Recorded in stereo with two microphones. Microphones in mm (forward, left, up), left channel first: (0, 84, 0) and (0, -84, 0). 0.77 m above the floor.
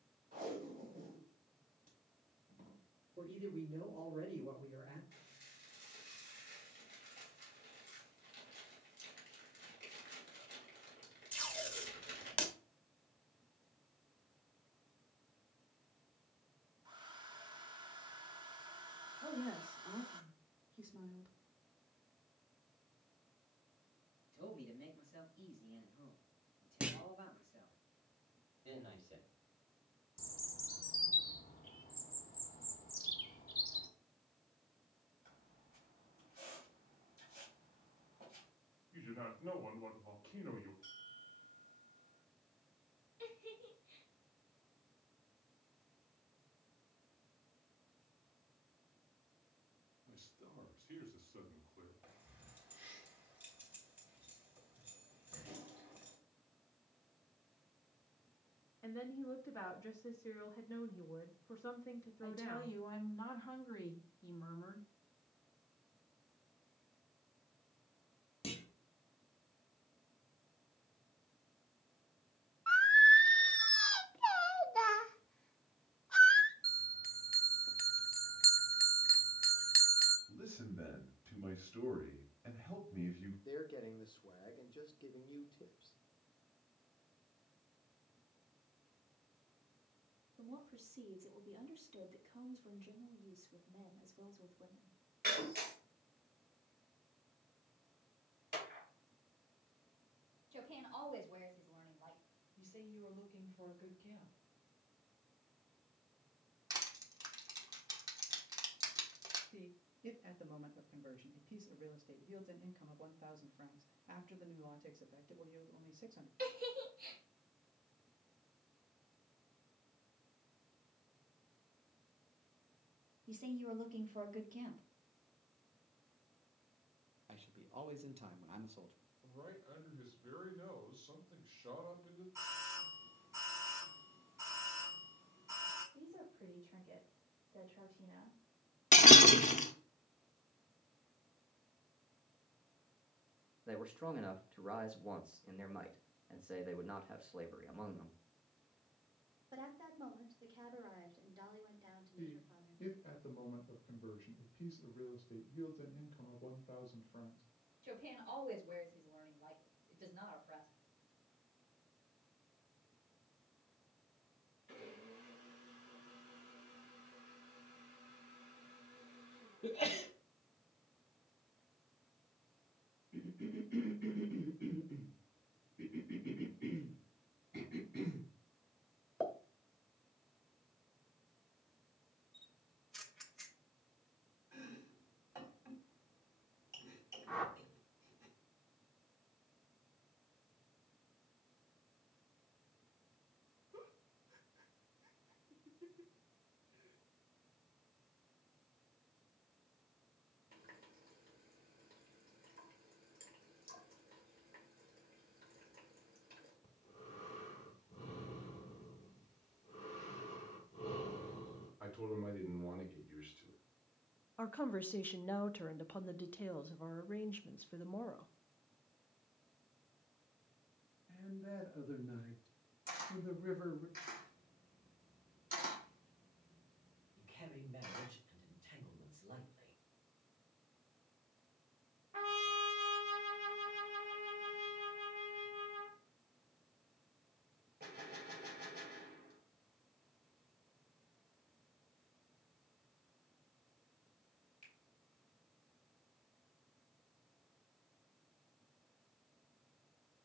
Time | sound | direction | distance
0.3 | tape being pulled | 50° right (ahead or behind) | 2.5 m
3.2 | a man speaking | 40° right (ahead or behind) | 3.5 m
5.1 | dishes clattering | 85° right | 2.5 m
11.3 | tape being pulled | 10° left (ahead or behind) | 1.2 m
16.9 | a hair dryer | 25° right (ahead or behind) | 0.7 m
19.2 | a woman speaking | 10° right (ahead or behind) | 1.9 m
24.3 | a man speaking | 60° right (ahead or behind) | 5.5 m
26.8 | a clunk | 5° right (ahead or behind) | 0.6 m
28.6 | a man speaking | 40° right (ahead or behind) | 3.5 m
30.2 | a bird | 55° left (ahead or behind) | 1.0 m
35.2 | a squeak | 60° right (ahead or behind) | 4 m
38.9 | a man speaking | 30° right (ahead or behind) | 4.5 m
40.8 | a bell | 55° right (ahead or behind) | 5.5 m
43.2 | a giggle | 60° right (ahead or behind) | 4 m
50.1 | a man speaking | 60° right (ahead or behind) | 1.8 m
52.0 | keys jangling | 10° right (ahead or behind) | 3 m
58.8 | a woman speaking | 15° left (ahead or behind) | 1.4 m
62.2 | a woman speaking | 25° left (ahead or behind) | 1.3 m
68.4 | a clunk | 35° left (ahead or behind) | 0.8 m
72.7 | singing | 5° left (ahead or behind) | 0.5 m
76.6 | a bell | 55° right (ahead or behind) | 0.7 m
80.3 | a man speaking | 15° right (ahead or behind) | 3 m
83.5 | a man speaking | 25° left (ahead or behind) | 0.9 m
90.4 | a woman speaking | 35° right (ahead or behind) | 1.6 m
95.2 | breaking glass | 65° right (ahead or behind) | 2 m
98.5 | a clap | 75° right (ahead or behind) | 3 m
100.5 | a woman speaking | 40° right (ahead or behind) | 3 m
102.6 | a woman speaking | 50° right (ahead or behind) | 4 m
106.7 | crushing | 20° right (ahead or behind) | 1.3 m
109.5 | a man speaking | 50° right (ahead or behind) | 1.2 m
116.4 | a giggle | 55° right (ahead or behind) | 1.5 m
123.3 | a woman speaking | 45° right (ahead or behind) | 1.5 m
127.3 | a man speaking | 35° right (ahead or behind) | 0.8 m
129.2 | a man speaking | 30° right (ahead or behind) | 2.5 m
132.3 | a doorbell | 15° right (ahead or behind) | 2.5 m
135.9 | a woman speaking | 45° right (ahead or behind) | 3 m
138.9 | breaking glass | 45° left (ahead or behind) | 0.6 m
143.7 | a man speaking | 5° right (ahead or behind) | 0.9 m
149.5 | a woman speaking | 25° right (ahead or behind) | 2 m
152.2 | a man speaking | 40° left (ahead or behind) | 1.4 m
157.8 | a woman speaking | 60° right (ahead or behind) | 3.5 m
164.7 | a blender | 65° right (ahead or behind) | 4.5 m
169.6 | a sneeze | 35° left (ahead or behind) | 1.1 m
173.1 | a cough | 75° right (ahead or behind) | 5 m
179.2 | a pop | 5° right (ahead or behind) | 1.8 m
182.3 | a camera shutter | centre (ahead or behind) | 1.3 m
184.5 | chopping | 15° right (ahead or behind) | 3 m
187.3 | a whoosh | 5° left (ahead or behind) | 1.0 m
193.7 | a giggle | 20° right (ahead or behind) | 1.1 m
200.5 | a running tap | 55° right (ahead or behind) | 1.9 m
206.6 | breathing | 40° left (ahead or behind) | 1.4 m
211.8 | a man speaking | 5° right (ahead or behind) | 2 m
214.4 | a woman speaking | 10° left (ahead or behind) | 0.6 m
221.1 | a man speaking | centre (ahead or behind) | 1.4 m
222.9 | a camera shutter | 55° right (ahead or behind) | 2.5 m
227.2 | a man speaking | 50° right (ahead or behind) | 4.5 m
232.1 | a trumpet | 40° right (ahead or behind) | 1.0 m
237.8 | a gunshot | 65° right (ahead or behind) | 2 m
244.6 | a finger snap | 45° right (ahead or behind) | 3 m